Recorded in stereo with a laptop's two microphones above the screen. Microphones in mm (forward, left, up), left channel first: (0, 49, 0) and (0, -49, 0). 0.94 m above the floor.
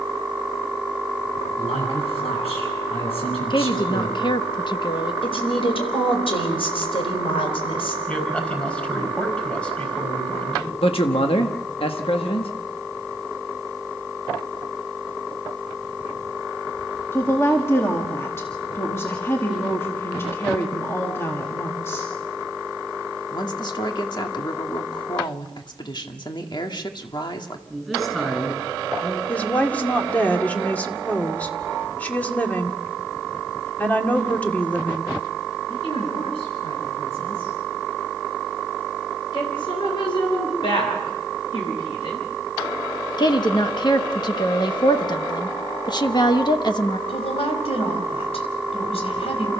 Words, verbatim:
Like a flash, I sent a Katie did not chill care particularly. It needed all Jane's steady mildness. You have nothing else to report to us before we go to bed. But your mother? Asked the president. So the lad did all that, though it was a heavy load for him to carry them all down at once. Once the story gets out, the river will crawl with expeditions, and the airships rise like... This time... His wife's not dead, as you may suppose. She is living, and I know her to be living. Speaking of horse, Private Princess... Get some of his own back, he repeated. Katie did not care particularly for the dumpling, but she valued it as a mark. So the lad did all that, though it was a heavy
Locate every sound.
1.6 s a man speaking: 85° left, 8 m
3.5 s a woman speaking: 50° left (ahead or behind), 0.6 m
5.2 s a woman speaking: 70° left (ahead or behind), 4.5 m
8.1 s a man speaking: 10° left (ahead or behind), 4.5 m
10.8 s a man speaking: 75° left (ahead or behind), 1.2 m
17.1 s a woman speaking: 25° left (ahead or behind), 2 m
23.3 s a woman speaking: 50° left (ahead or behind), 1.8 m
27.7 s a man speaking: 5° left (ahead or behind), 8.5 m
29.3 s a woman speaking: 15° left (ahead or behind), 2 m
35.7 s a woman speaking: 75° left (ahead or behind), 9.5 m
39.3 s a woman speaking: 60° left (ahead or behind), 3.5 m
43.2 s a woman speaking: 50° left (ahead or behind), 1.0 m
47.1 s a woman speaking: 80° left, 4.5 m